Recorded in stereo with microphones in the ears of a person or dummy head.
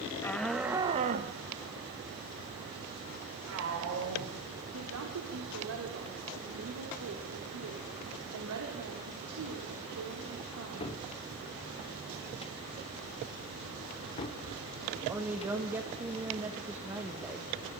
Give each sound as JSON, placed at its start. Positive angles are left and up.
{"t": 0.2, "sound": "a shout", "side_deg": 15, "distance_m": 1.6}
{"t": 4.7, "sound": "a woman speaking", "side_deg": -85, "distance_m": 3.0}
{"t": 10.8, "sound": "a cupboard door", "side_deg": 25, "distance_m": 1.4}
{"t": 15.1, "sound": "a woman speaking", "side_deg": -15, "distance_m": 1.9}